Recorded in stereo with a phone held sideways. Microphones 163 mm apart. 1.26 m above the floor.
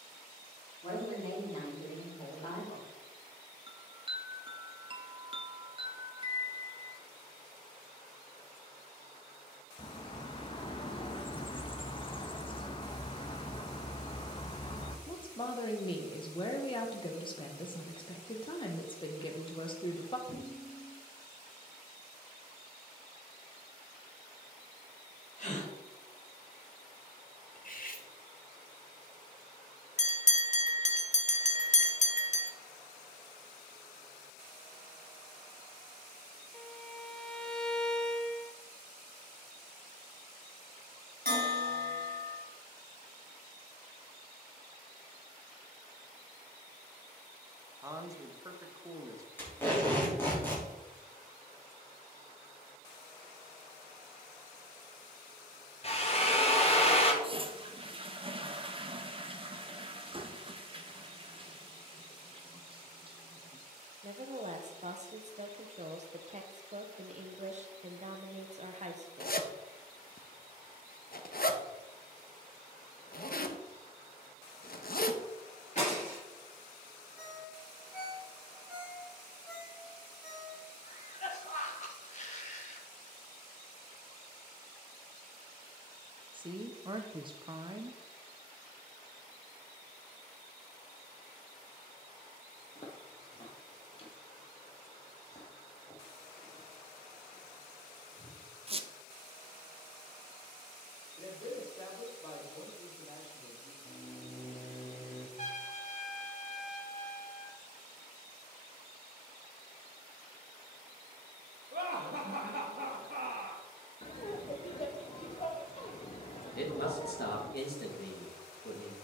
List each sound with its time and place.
0.8 s a woman speaking: 30° left (ahead or behind), 3 m
3.7 s a chime: 35° right (ahead or behind), 0.7 m
9.8 s a bird: 30° left (ahead or behind), 0.7 m
15.1 s a woman speaking: 30° left (ahead or behind), 1.3 m
20.3 s dishes clattering: 35° left (ahead or behind), 4 m
25.4 s a gasp: 45° left (ahead or behind), 2.5 m
27.6 s cutlery clinking: 60° left (ahead or behind), 1.1 m
30.0 s a bell: 45° left (ahead or behind), 0.5 m
36.5 s a violin: 5° left (ahead or behind), 0.7 m
41.2 s a bell: 70° right (ahead or behind), 3 m
47.8 s a man speaking: 20° right (ahead or behind), 1.1 m
49.4 s tape being pulled: 15° left (ahead or behind), 3.5 m
55.8 s a drill: 40° left (ahead or behind), 1.2 m
57.2 s a toilet flushing: 35° right (ahead or behind), 0.7 m
64.0 s a woman speaking: 45° right (ahead or behind), 1.0 m
69.2 s a zipper: 65° left (ahead or behind), 0.7 m
75.8 s breaking glass: 45° left (ahead or behind), 3.5 m
77.2 s a ringtone: 10° right (ahead or behind), 3 m
80.8 s a cough: 50° left (ahead or behind), 1.9 m
86.3 s a woman speaking: 30° right (ahead or behind), 0.6 m
92.8 s footsteps: 35° left (ahead or behind), 1.7 m; by 98.5 s 5° left (ahead or behind), 3 m
98.7 s a squeak: 35° right (ahead or behind), 0.5 m
101.2 s a man speaking: 30° left (ahead or behind), 2.5 m
103.8 s a microwave: 45° left (ahead or behind), 1.3 m
105.4 s a trumpet: 45° left (ahead or behind), 1.3 m
111.7 s laughter: 80° right, 2 m
114.0 s laughter: 40° left (ahead or behind), 0.7 m
116.5 s a man speaking: 80° left, 2.0 m